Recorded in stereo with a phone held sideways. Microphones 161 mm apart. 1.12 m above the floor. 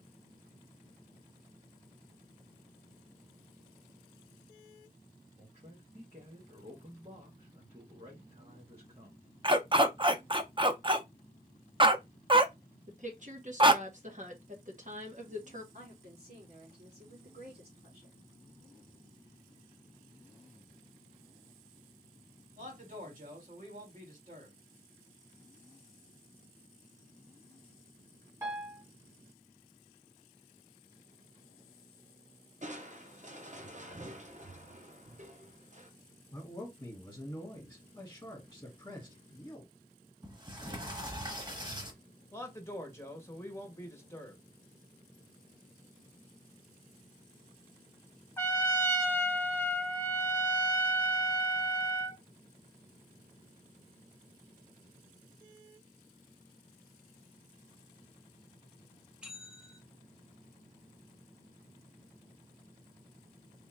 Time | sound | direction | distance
5.4 | a man speaking | 40° right (ahead or behind) | 1.3 m
9.4 | a dog barking | 30° right (ahead or behind) | 0.5 m
12.9 | a woman speaking | 50° right (ahead or behind) | 1.2 m
15.7 | a woman speaking | 70° right (ahead or behind) | 2 m
22.6 | a man speaking | 60° right (ahead or behind) | 3 m
28.4 | a piano | 15° right (ahead or behind) | 1.3 m
32.6 | crushing | 50° right (ahead or behind) | 0.7 m
36.3 | a man speaking | 15° left (ahead or behind) | 2 m
40.2 | a sliding door | 30° right (ahead or behind) | 1.1 m
42.3 | a man speaking | 15° left (ahead or behind) | 1.4 m
48.4 | a trumpet | 15° left (ahead or behind) | 1.0 m
59.2 | a bell | 5° right (ahead or behind) | 1.3 m